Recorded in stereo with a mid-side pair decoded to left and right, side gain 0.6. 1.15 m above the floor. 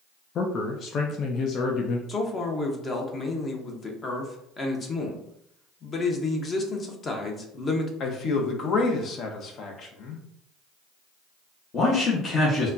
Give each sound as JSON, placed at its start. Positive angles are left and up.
{"t": 0.3, "sound": "a man speaking", "azimuth_deg": 45, "distance_m": 0.6}
{"t": 2.1, "sound": "a man speaking", "azimuth_deg": 30, "distance_m": 1.0}
{"t": 8.0, "sound": "a man speaking", "azimuth_deg": 50, "distance_m": 1.0}
{"t": 11.7, "sound": "a man speaking", "azimuth_deg": 45, "distance_m": 1.2}